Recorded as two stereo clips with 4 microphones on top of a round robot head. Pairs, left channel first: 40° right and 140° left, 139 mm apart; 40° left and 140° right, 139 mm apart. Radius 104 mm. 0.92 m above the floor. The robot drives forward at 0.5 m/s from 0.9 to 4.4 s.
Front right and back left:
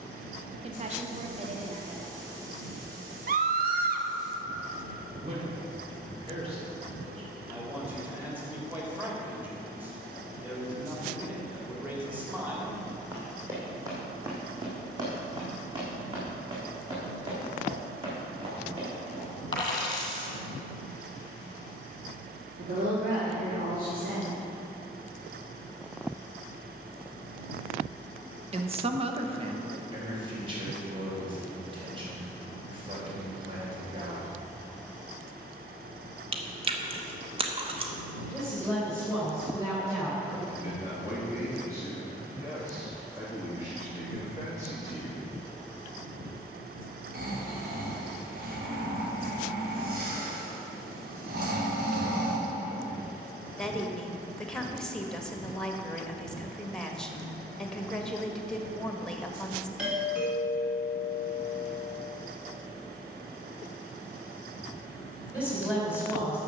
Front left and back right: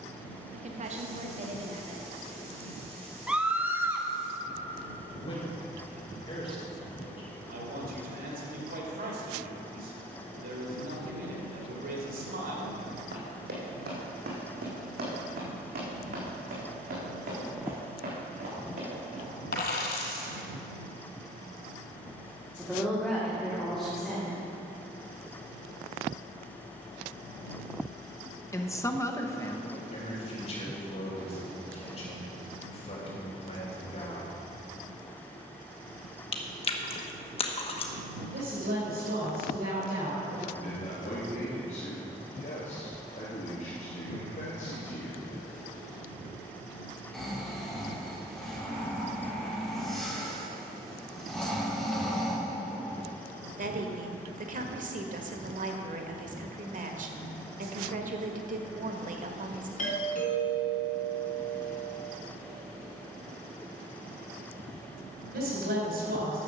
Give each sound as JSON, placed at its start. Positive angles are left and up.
{"t": 0.5, "sound": "a woman speaking", "azimuth_deg": 180, "distance_m": 1.3}
{"t": 3.3, "sound": "a scream", "azimuth_deg": 135, "distance_m": 1.1}
{"t": 5.1, "sound": "a man speaking", "azimuth_deg": 90, "distance_m": 3.5}
{"t": 7.5, "sound": "a man speaking", "azimuth_deg": -145, "distance_m": 3.0}
{"t": 13.1, "sound": "running footsteps", "azimuth_deg": -145, "distance_m": 2.5}
{"t": 19.5, "sound": "a dropped coin", "azimuth_deg": 20, "distance_m": 1.7}
{"t": 22.6, "sound": "a woman speaking", "azimuth_deg": 125, "distance_m": 2.5}
{"t": 28.5, "sound": "a woman speaking", "azimuth_deg": 105, "distance_m": 1.1}
{"t": 29.9, "sound": "a man speaking", "azimuth_deg": 85, "distance_m": 4.0}
{"t": 36.3, "sound": "chewing", "azimuth_deg": 90, "distance_m": 1.1}
{"t": 38.3, "sound": "a woman speaking", "azimuth_deg": -150, "distance_m": 4.5}
{"t": 40.5, "sound": "a man speaking", "azimuth_deg": 70, "distance_m": 2.5}
{"t": 47.1, "sound": "snoring", "azimuth_deg": 130, "distance_m": 2.5}
{"t": 53.6, "sound": "a woman speaking", "azimuth_deg": -125, "distance_m": 1.5}
{"t": 59.8, "sound": "a doorbell", "azimuth_deg": 60, "distance_m": 3.5}
{"t": 65.3, "sound": "a woman speaking", "azimuth_deg": -140, "distance_m": 4.0}